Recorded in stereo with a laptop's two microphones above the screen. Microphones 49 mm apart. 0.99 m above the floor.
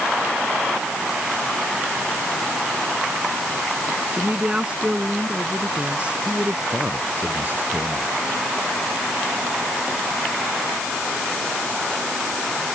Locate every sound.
4.1 s a woman speaking: 20° right (ahead or behind); by 6.2 s 25° right (ahead or behind)
6.3 s a man speaking: 40° right (ahead or behind)